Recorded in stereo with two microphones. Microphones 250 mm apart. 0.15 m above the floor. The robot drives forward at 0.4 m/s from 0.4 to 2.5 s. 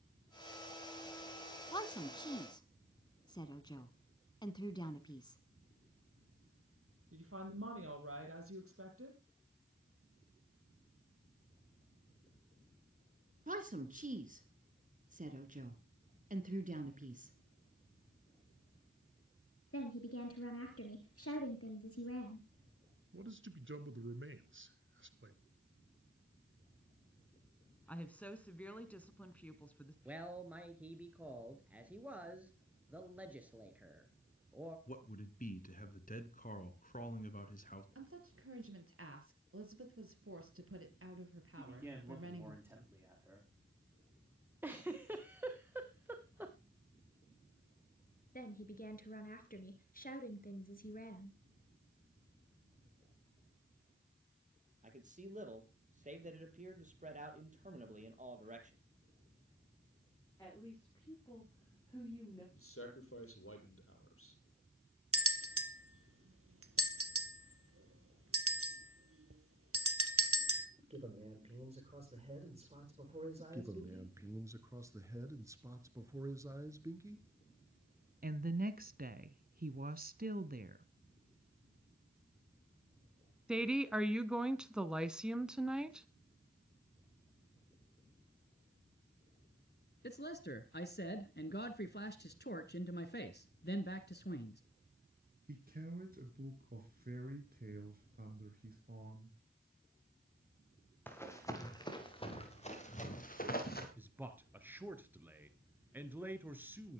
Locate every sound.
1.7 s a woman speaking: 20° left (ahead or behind), 1.2 m; by 5.4 s 15° left (ahead or behind), 1.2 m
7.1 s a woman speaking: 60° right (ahead or behind), 4.5 m
13.5 s a woman speaking: 30° right (ahead or behind), 1.7 m
19.7 s a woman speaking: 65° left (ahead or behind), 3 m
23.1 s a man speaking: 50° right (ahead or behind), 2 m
27.9 s a woman speaking: 5° left (ahead or behind), 1.9 m
30.1 s a man speaking: 5° right (ahead or behind), 2.5 m
34.9 s a man speaking: 35° left (ahead or behind), 2 m
38.0 s a woman speaking: 60° right (ahead or behind), 3.5 m
41.6 s a man speaking: 10° right (ahead or behind), 9.5 m
44.6 s a giggle: 10° right (ahead or behind), 3.5 m
48.4 s a woman speaking: 35° left (ahead or behind), 2.5 m
54.8 s a man speaking: 30° right (ahead or behind), 4.5 m
60.4 s a woman speaking: 15° left (ahead or behind), 9.5 m
62.5 s a man speaking: 60° left (ahead or behind), 5 m
65.1 s a bell: 60° right (ahead or behind), 1.4 m
70.8 s a man speaking: 25° right (ahead or behind), 8 m
73.4 s a man speaking: 10° right (ahead or behind), 2.5 m
78.2 s a woman speaking: 35° right (ahead or behind), 1.2 m
83.5 s a woman speaking: 5° right (ahead or behind), 1.2 m
90.0 s a man speaking: 40° left (ahead or behind), 1.6 m
95.5 s a man speaking: 35° right (ahead or behind), 2.5 m
101.1 s running footsteps: 10° left (ahead or behind), 4.5 m; by 103.9 s 40° left (ahead or behind), 5 m
104.0 s a man speaking: 10° right (ahead or behind), 2.5 m